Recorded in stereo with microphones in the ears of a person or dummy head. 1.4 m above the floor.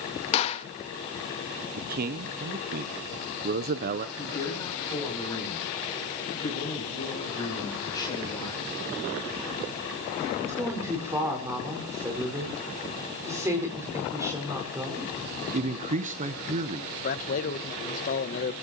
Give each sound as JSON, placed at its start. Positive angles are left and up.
{"t": 0.3, "sound": "a gunshot", "side_deg": 35, "distance_m": 0.8}
{"t": 1.8, "sound": "a man speaking", "side_deg": -50, "distance_m": 0.6}
{"t": 4.2, "sound": "a man speaking", "side_deg": 20, "distance_m": 8.0}
{"t": 10.4, "sound": "a woman speaking", "side_deg": -15, "distance_m": 4.5}
{"t": 15.5, "sound": "a man speaking", "side_deg": -40, "distance_m": 0.8}
{"t": 17.0, "sound": "a man speaking", "side_deg": 45, "distance_m": 1.3}